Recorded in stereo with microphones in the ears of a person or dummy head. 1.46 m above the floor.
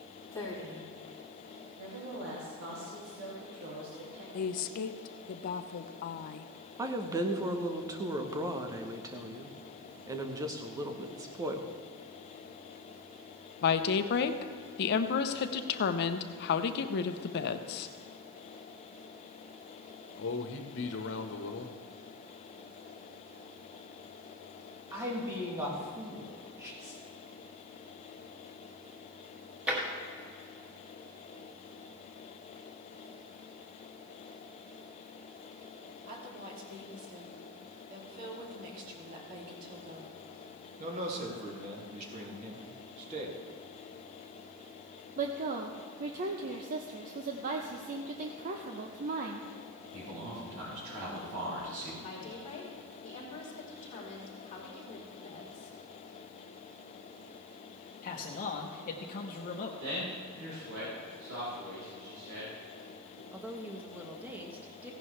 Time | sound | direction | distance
0.3 | a woman speaking | 20° left (ahead or behind) | 4 m
1.8 | a woman speaking | 60° right (ahead or behind) | 2.5 m
4.3 | a woman speaking | 50° left (ahead or behind) | 0.7 m
6.8 | a woman speaking | 20° right (ahead or behind) | 1.0 m
13.6 | a woman speaking | 60° left (ahead or behind) | 0.9 m
20.2 | a man speaking | 70° left (ahead or behind) | 1.4 m
24.9 | a man speaking | 15° right (ahead or behind) | 3 m
29.7 | tapping | 5° right (ahead or behind) | 2.5 m
36.1 | a woman speaking | 50° right (ahead or behind) | 2.5 m
40.8 | a man speaking | 40° right (ahead or behind) | 2.5 m
45.2 | a woman speaking | 45° right (ahead or behind) | 0.9 m
49.9 | a man speaking | 75° right (ahead or behind) | 4.5 m
52.0 | a woman speaking | 40° left (ahead or behind) | 4 m
58.0 | a man speaking | 45° left (ahead or behind) | 1.1 m
59.8 | a man speaking | 75° right (ahead or behind) | 3.5 m
63.3 | a woman speaking | 10° right (ahead or behind) | 1.7 m